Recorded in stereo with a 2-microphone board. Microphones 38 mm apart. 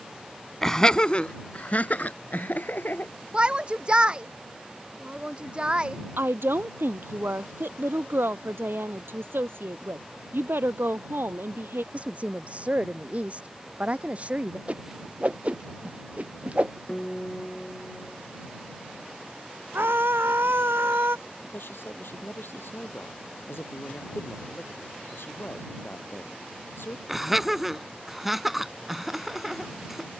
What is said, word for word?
Why won't you die? Why won't you die? I don't think you are a fit little girl for Diana to associate with. You better go home and behave. This would seem absurd in the East, but I can assure you that... Ah! Because she said we should never see Snowdrop, as if we were not good enough to look at her, as she was, without her. See?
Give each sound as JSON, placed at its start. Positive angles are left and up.
{"t": 0.6, "sound": "laughter", "side_deg": 10}
{"t": 3.3, "sound": "a shout", "side_deg": -25}
{"t": 6.2, "sound": "a woman speaking", "side_deg": -75}
{"t": 11.9, "sound": "a woman speaking", "side_deg": -35}
{"t": 14.7, "sound": "a whoosh", "side_deg": -35}
{"t": 16.9, "sound": "a guitar", "side_deg": 15}
{"t": 19.7, "sound": "a scream", "side_deg": -80}
{"t": 21.4, "sound": "a man speaking", "side_deg": 70}
{"t": 27.1, "sound": "laughter", "side_deg": -5}